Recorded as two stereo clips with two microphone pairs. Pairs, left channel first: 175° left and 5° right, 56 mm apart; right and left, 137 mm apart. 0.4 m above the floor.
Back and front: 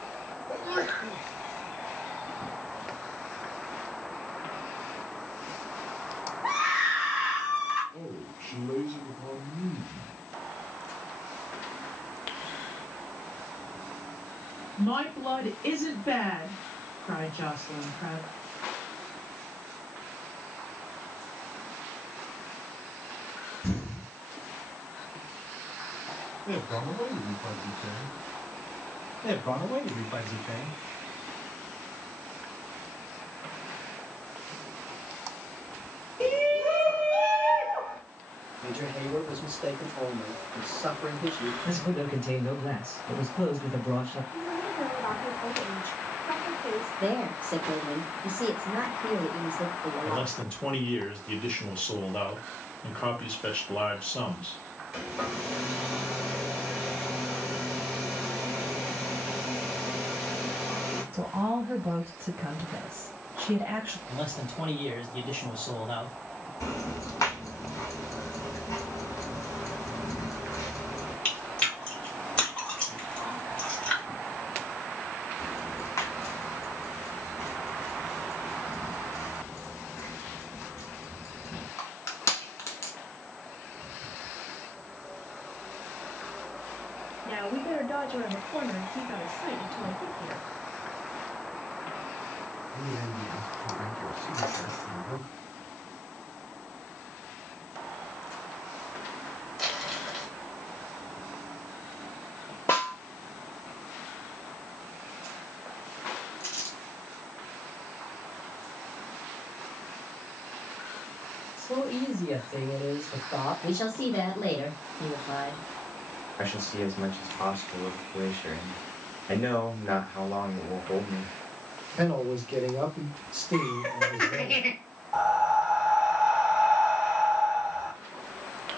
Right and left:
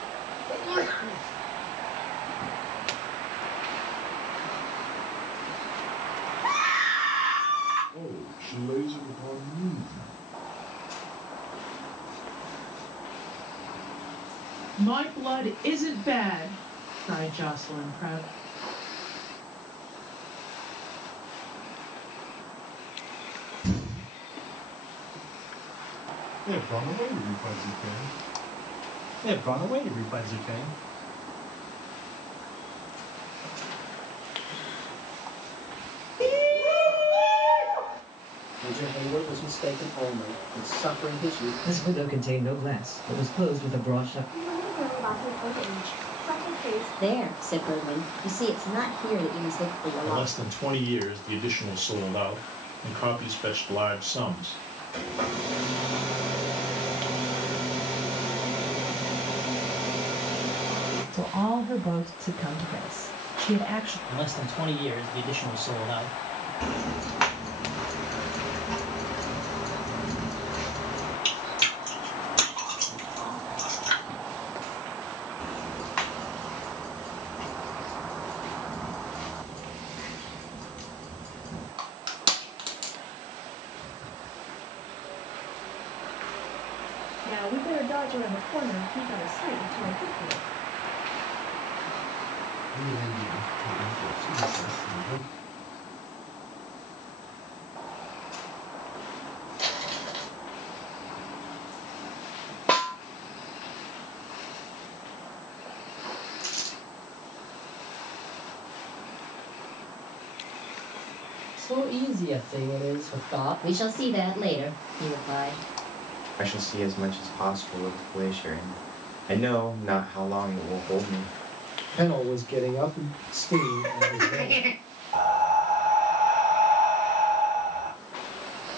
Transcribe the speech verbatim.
She lays it upon me. My blood isn't bad, cried Jocelyn Pratt. They have gone away, replied Zufang. They have gone away, replied Zufang. Major Hayward was mistaken only, and suffering his youth. This window contained no glass, but was closed with a broad shutter. You want to know about his old age. Something face there, said Berlin. You see, it's not here that you must look for your life. For less than twenty years, the edition was sold out, and copies fetched large sums. So all her boasts had come to this. She had actually... In less than twenty years, the edition was sold out. Now, we better dodge around the corner and keep out of sight until I get here. You will then be anticipating books of interest in the book. So easy a thing it is for thought. We shall see that later, he replied. I shall see as much as possible of the glacier, and I know not how long it will hold me. Pennell was getting up and stinging on his nose.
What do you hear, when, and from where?
0.5 s a sneeze: 165° left, 1.9 m
6.4 s a scream: 25° left, 1.0 m
7.9 s a man speaking: 165° left, 1.2 m
14.8 s a woman speaking: 155° left, 1.4 m
23.6 s an explosion: 140° left, 1.3 m
26.4 s a man speaking: 140° left, 1.7 m
29.2 s a man speaking: straight behind, 1.6 m
36.2 s a shout: 135° right, 1.5 m
38.6 s a man speaking: 40° right, 0.9 m
41.6 s a man speaking: 110° left, 2.0 m
44.3 s a woman speaking: 165° left, 1.0 m
47.0 s a woman speaking: 10° left, 0.9 m
50.0 s a man speaking: 125° left, 1.0 m
54.9 s a hair dryer: 60° left, 1.4 m
61.1 s a woman speaking: 25° left, 1.1 m
64.1 s a man speaking: 135° left, 1.3 m
66.6 s ticking: straight behind, 0.9 m
71.2 s chewing: 115° left, 1.6 m
75.4 s ticking: 165° right, 0.8 m
81.8 s crushing: 145° left, 0.8 m
87.2 s a woman speaking: 130° left, 0.8 m
92.7 s a man speaking: 115° left, 1.9 m
94.3 s a drawer: straight behind, 0.7 m
99.6 s crumpling: 80° left, 1.0 m
102.7 s a snare drum: 160° right, 0.7 m
106.4 s crumpling: 150° right, 0.9 m
111.6 s a man speaking: 140° left, 1.4 m
113.6 s a woman speaking: 175° left, 1.0 m
116.4 s a man speaking: 175° left, 1.1 m
122.0 s a man speaking: 55° right, 0.8 m
123.5 s laughter: 125° left, 0.8 m
125.1 s breathing: 75° left, 0.6 m